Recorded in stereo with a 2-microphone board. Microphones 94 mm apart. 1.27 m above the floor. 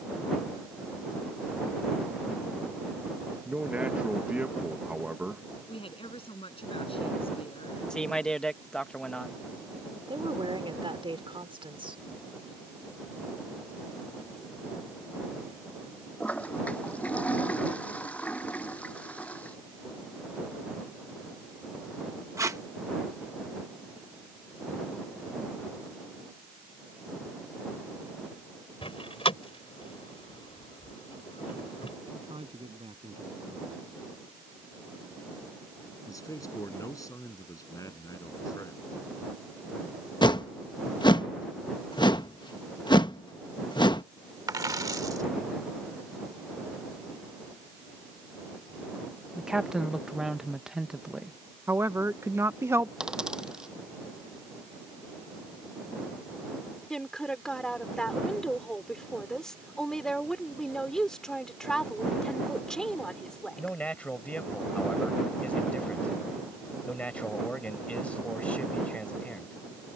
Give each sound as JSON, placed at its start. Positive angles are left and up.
{"t": 3.5, "sound": "a man speaking", "side_deg": -15}
{"t": 5.7, "sound": "a woman speaking", "side_deg": 75}
{"t": 7.9, "sound": "a man speaking", "side_deg": 10}
{"t": 10.1, "sound": "a woman speaking", "side_deg": -65}
{"t": 16.2, "sound": "a toilet flushing", "side_deg": 15}
{"t": 22.4, "sound": "tape being pulled", "side_deg": -35}
{"t": 28.8, "sound": "a door slam", "side_deg": 85}
{"t": 32.1, "sound": "a man speaking", "side_deg": -80}
{"t": 36.0, "sound": "a man speaking", "side_deg": 35}
{"t": 40.2, "sound": "a whoosh", "side_deg": 50}
{"t": 44.5, "sound": "a dropped coin", "side_deg": -45}
{"t": 49.4, "sound": "a woman speaking", "side_deg": -5}
{"t": 51.7, "sound": "a woman speaking", "side_deg": -30}
{"t": 53.0, "sound": "a dropped coin", "side_deg": -10}
{"t": 56.9, "sound": "a woman speaking", "side_deg": 5}
{"t": 63.6, "sound": "a man speaking", "side_deg": 15}